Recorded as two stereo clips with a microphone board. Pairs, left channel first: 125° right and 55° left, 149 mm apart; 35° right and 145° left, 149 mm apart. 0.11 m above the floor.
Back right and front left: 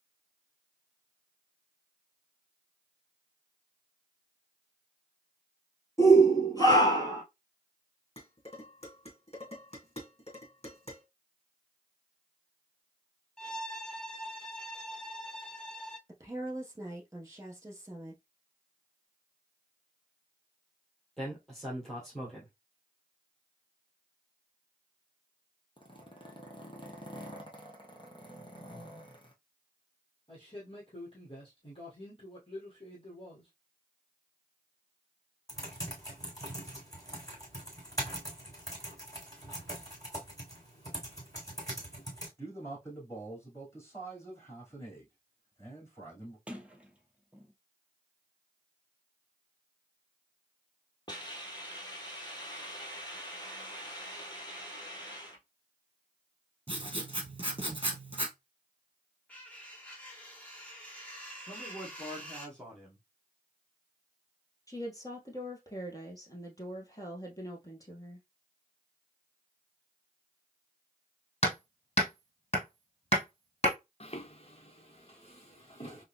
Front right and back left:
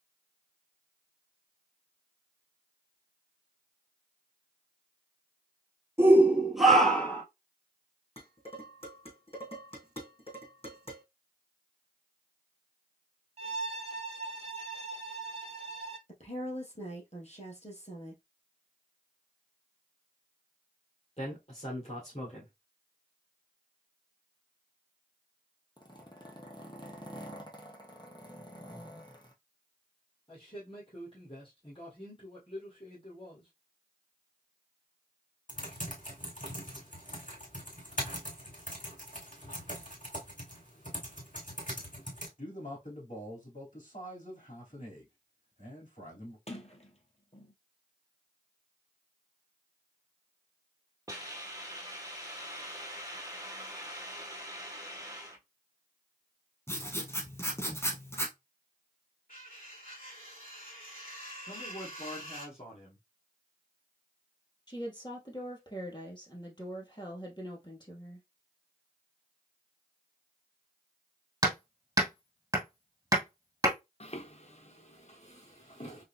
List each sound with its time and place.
6.0 s a shout: 165° right, 1.6 m; by 7.2 s 95° right, 1.6 m
8.2 s dishes clattering: 80° right, 2.5 m
13.4 s a violin: 155° left, 0.5 m
16.1 s a woman speaking: 10° right, 2.5 m
21.2 s a man speaking: 40° right, 2.0 m
25.8 s a zipper: 80° right, 1.0 m
30.3 s a man speaking: 80° right, 2 m
35.5 s typing on a keyboard: 60° right, 3 m
42.4 s a man speaking: 55° right, 3 m
46.5 s a sliding door: 20° right, 0.7 m
51.1 s a hiss: 165° right, 1.4 m
56.7 s writing: 25° left, 1.2 m
59.3 s cutlery clinking: 45° right, 2.5 m
61.5 s a man speaking: 45° right, 1.6 m
64.7 s a woman speaking: 70° right, 1.7 m
71.4 s hammering: 155° right, 2.5 m
74.0 s footsteps: 80° right, 0.5 m; by 76.0 s 75° right, 2 m